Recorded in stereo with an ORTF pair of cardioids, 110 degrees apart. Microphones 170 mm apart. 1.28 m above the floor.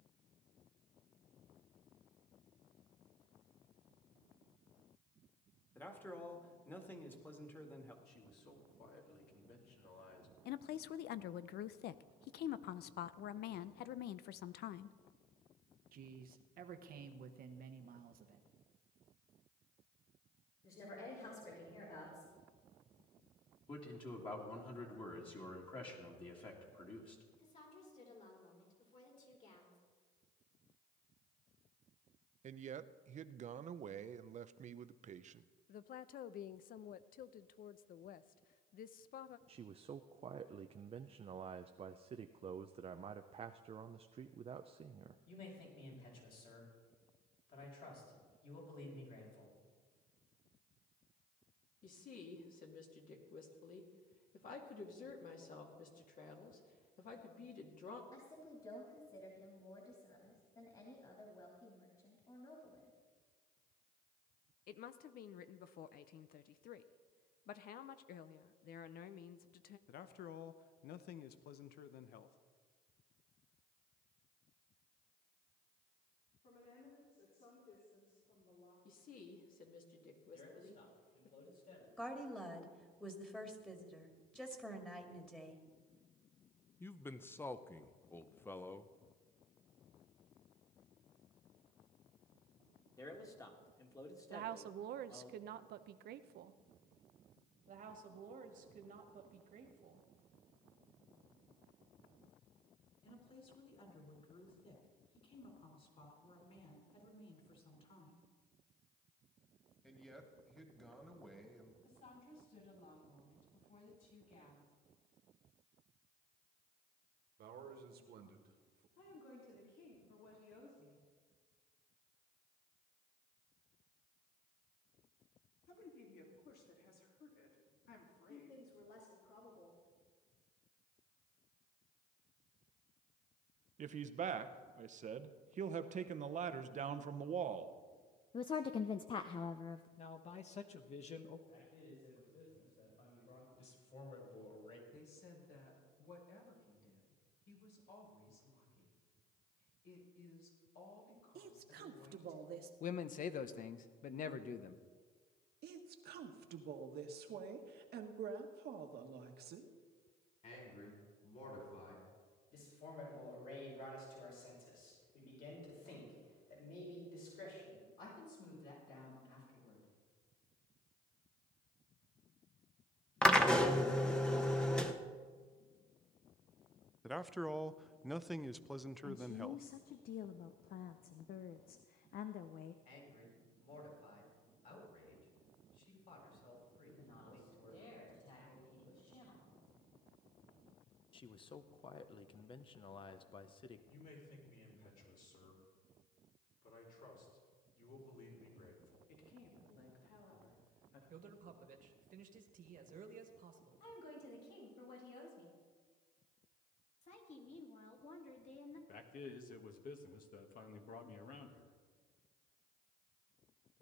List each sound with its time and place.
5.8 s a man speaking: 10° left, 2 m
8.1 s a man speaking: 70° left, 3 m
10.4 s a woman speaking: 65° left, 0.6 m
15.9 s a man speaking: 55° right, 1.2 m
20.6 s a woman speaking: 60° left, 4.5 m
23.7 s a man speaking: 30° left, 2.5 m
27.4 s a woman speaking: 45° left, 4.5 m
32.4 s a man speaking: 45° right, 0.6 m
35.7 s a woman speaking: 55° left, 0.6 m
39.5 s a man speaking: 35° right, 0.6 m
45.3 s a man speaking: 60° left, 6.5 m
51.8 s a woman speaking: 50° left, 2.5 m
58.1 s a woman speaking: 30° left, 3 m
64.7 s a woman speaking: 60° left, 0.7 m
69.9 s a man speaking: 65° left, 0.7 m
76.4 s a woman speaking: 60° left, 4.5 m
78.8 s a woman speaking: 55° left, 2.5 m
80.3 s a man speaking: 50° left, 6 m
82.0 s a woman speaking: 5° left, 2 m
86.8 s a man speaking: 15° left, 0.8 m
93.0 s a man speaking: 20° left, 2 m
94.3 s a woman speaking: 65° right, 0.8 m
97.7 s a woman speaking: 55° right, 1.8 m
103.0 s a woman speaking: 35° left, 4 m
109.8 s a man speaking: straight ahead, 2 m
111.8 s a woman speaking: 50° left, 8 m
117.4 s a man speaking: 65° right, 1.9 m
119.0 s a woman speaking: 65° left, 3 m
125.7 s a woman speaking: 65° left, 3 m
128.3 s a woman speaking: 65° left, 2.5 m
133.8 s a man speaking: 45° right, 1.0 m
138.3 s a woman speaking: 30° left, 0.6 m
140.0 s a man speaking: 40° left, 1.0 m
141.5 s a man speaking: 50° left, 6 m
143.6 s a man speaking: 35° left, 4 m
144.9 s a woman speaking: 70° left, 5.5 m
151.3 s a woman speaking: 60° right, 1.6 m
152.8 s a man speaking: 50° left, 1.0 m
155.6 s a woman speaking: 65° right, 1.6 m
160.4 s a man speaking: 45° left, 6 m
162.5 s a man speaking: 55° left, 5.5 m
168.0 s a woman speaking: 65° left, 6.5 m
173.2 s a drill: 5° left, 1.1 m
177.0 s a man speaking: straight ahead, 0.6 m
179.0 s a woman speaking: 60° left, 0.7 m
182.8 s a man speaking: 50° left, 6 m
186.8 s a man speaking: 40° left, 4.5 m
191.1 s a man speaking: 30° left, 0.8 m
193.9 s a man speaking: 55° left, 5 m
199.1 s a woman speaking: 60° left, 2 m
201.1 s a man speaking: 50° right, 1.8 m
203.8 s a woman speaking: 65° left, 7.5 m
207.0 s a woman speaking: 40° left, 2.5 m
208.9 s a man speaking: 55° left, 1.7 m